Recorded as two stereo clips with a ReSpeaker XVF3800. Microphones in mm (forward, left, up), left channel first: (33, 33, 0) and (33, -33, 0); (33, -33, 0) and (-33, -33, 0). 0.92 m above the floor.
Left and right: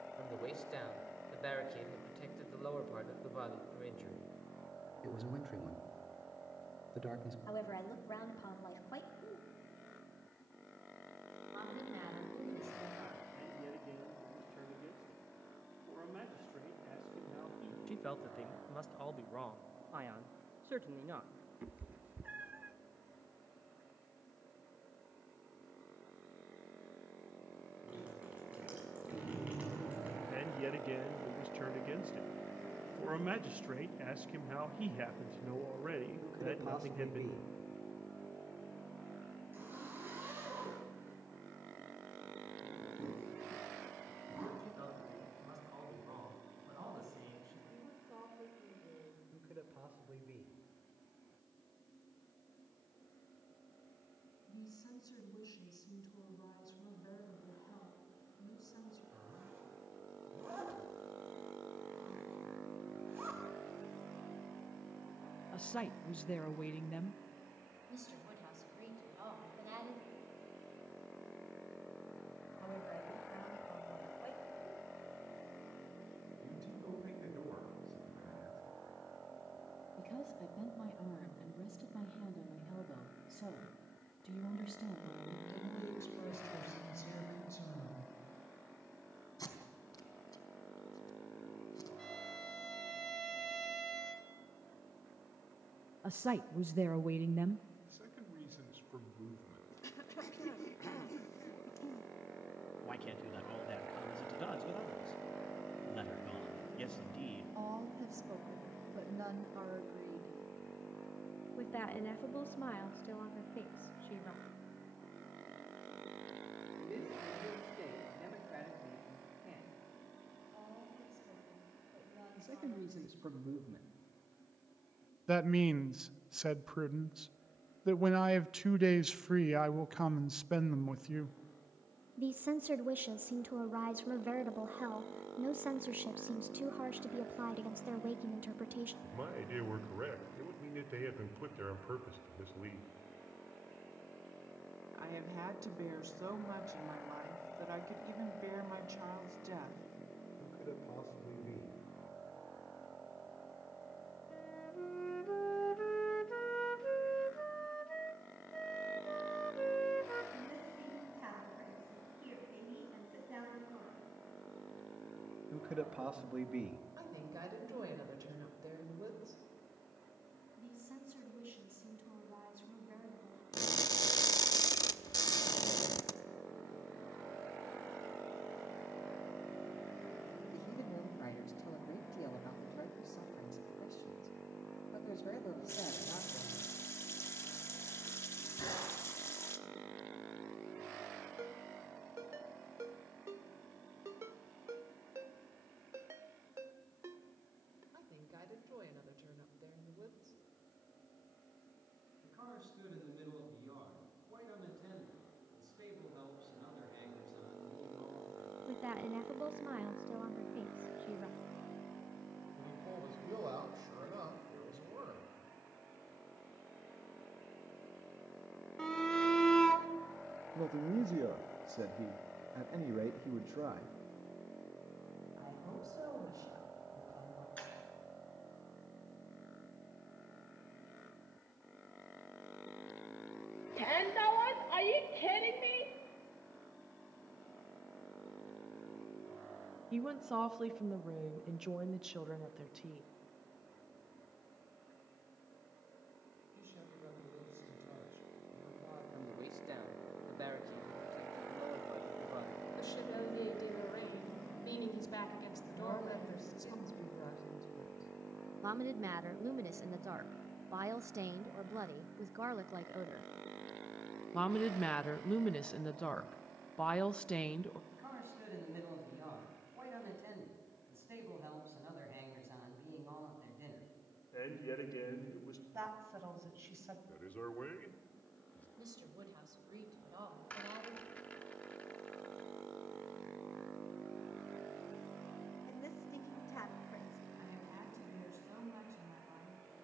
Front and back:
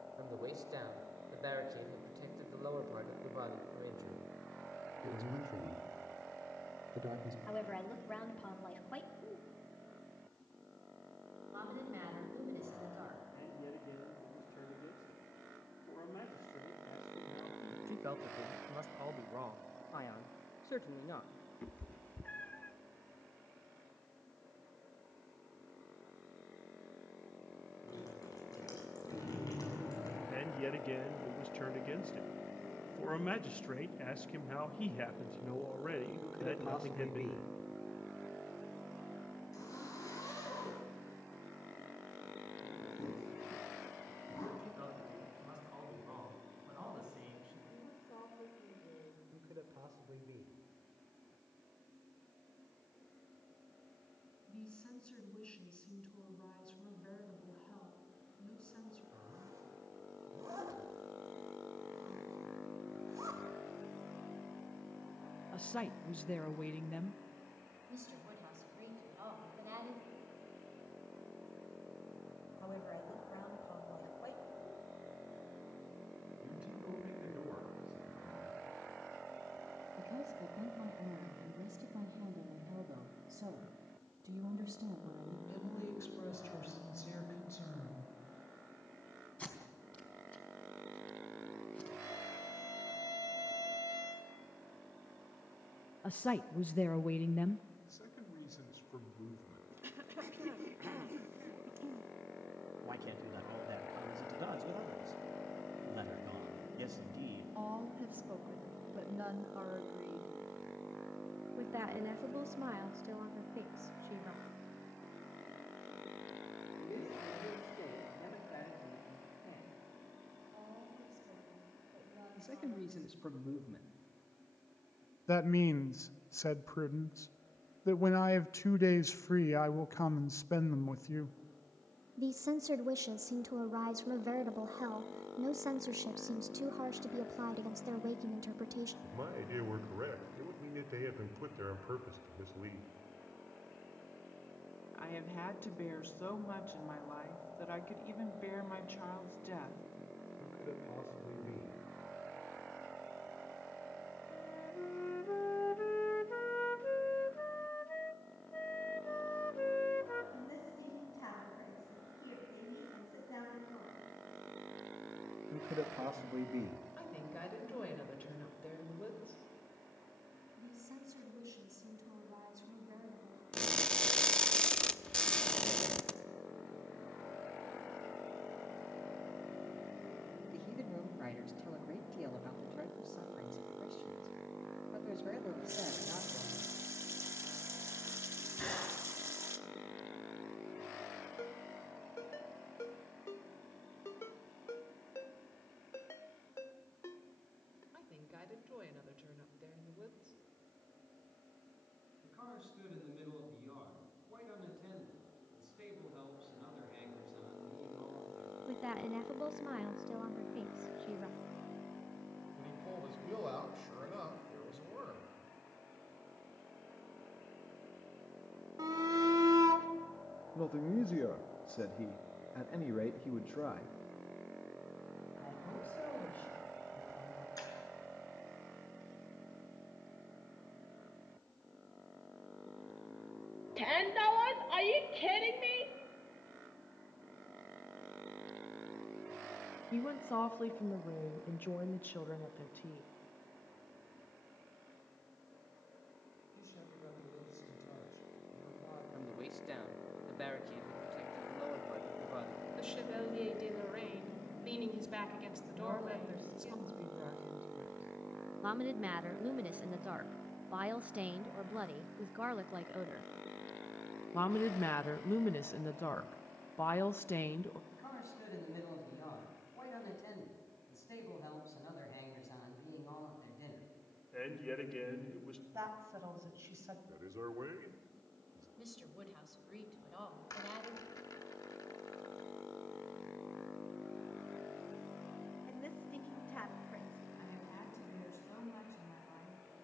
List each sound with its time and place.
0.2 s a man speaking: 170° left, 3 m
5.0 s a man speaking: 175° right, 2 m
7.5 s a woman speaking: 65° left, 2.5 m
11.5 s a woman speaking: 130° right, 6 m
13.3 s a man speaking: 15° right, 2 m
17.9 s a man speaking: 170° left, 0.7 m
19.9 s a man speaking: 35° right, 0.8 m
21.6 s a cat meowing: 50° right, 0.6 m
27.8 s dripping: 20° right, 7.5 m
30.3 s a man speaking: 50° right, 1.0 m
36.2 s a man speaking: 80° right, 2 m
39.5 s a zipper: 30° right, 8 m
44.6 s a man speaking: 105° right, 6.5 m
47.7 s a woman speaking: 15° right, 2.5 m
49.3 s a man speaking: 155° right, 2.5 m
54.5 s a woman speaking: 70° left, 6 m
59.1 s a zipper: 145° right, 4.5 m
65.5 s a woman speaking: 40° left, 0.5 m
67.9 s a woman speaking: 130° right, 5.5 m
72.6 s a woman speaking: 30° left, 4.5 m
76.4 s a man speaking: 110° right, 8.5 m
80.0 s a woman speaking: straight behind, 1.7 m
85.5 s a woman speaking: 45° left, 5.5 m
89.4 s tape being pulled: 70° left, 3.5 m
92.0 s a violin: 10° left, 3.5 m
96.0 s a woman speaking: 55° right, 0.6 m
97.8 s a man speaking: 35° right, 1.8 m
99.7 s throat clearing: 130° left, 0.7 m
102.8 s a man speaking: 165° left, 1.1 m
107.5 s a woman speaking: 120° right, 1.6 m
111.6 s a woman speaking: 145° left, 1.3 m
116.8 s a man speaking: 15° right, 2.5 m
120.5 s a woman speaking: 140° right, 4 m
122.4 s a man speaking: 80° right, 1.3 m
125.3 s a man speaking: 10° right, 0.6 m
132.2 s a woman speaking: 150° right, 1.1 m
139.0 s a man speaking: 145° right, 2.5 m
144.9 s a woman speaking: 55° right, 1.5 m
150.4 s a man speaking: 45° left, 3.5 m
154.3 s a flute: 25° left, 1.0 m
160.3 s a woman speaking: 25° right, 6 m
165.5 s a man speaking: 160° right, 1.6 m
167.0 s a woman speaking: 65° right, 4 m
170.6 s a woman speaking: 145° right, 6.5 m
173.5 s crushing: 75° left, 0.8 m
180.5 s a man speaking: 80° left, 1.6 m
185.7 s a running tap: 135° left, 1.3 m
188.6 s a gunshot: 70° left, 6.5 m
191.4 s a ringtone: 45° right, 1.5 m
197.9 s a woman speaking: 105° right, 3 m
202.2 s a man speaking: 100° right, 9 m
208.7 s a woman speaking: 120° right, 0.7 m
212.6 s a man speaking: 95° right, 5 m
218.8 s a shout: 170° left, 2.5 m
220.6 s a man speaking: 65° right, 1.0 m
225.4 s a woman speaking: 65° right, 6 m
227.6 s breaking glass: 20° left, 6.5 m
233.8 s a shout: 90° left, 1.2 m
239.9 s a woman speaking: 15° right, 1.0 m
246.6 s a woman speaking: 40° right, 5 m
249.1 s a man speaking: 90° right, 1.7 m
252.8 s a woman speaking: 100° left, 3 m
255.8 s a woman speaking: 115° left, 3 m
258.6 s a woman speaking: 115° right, 0.5 m
264.3 s a woman speaking: 25° left, 0.7 m
267.9 s a man speaking: 40° right, 6.5 m
274.3 s a man speaking: 75° left, 3.5 m
275.7 s a woman speaking: 135° right, 5 m
277.1 s a man speaking: 155° left, 1.9 m
278.8 s a woman speaking: 90° right, 3.5 m
280.5 s a rattle: 20° left, 1.1 m
285.7 s a woman speaking: 60° left, 1.8 m
287.3 s a woman speaking: 50° right, 6 m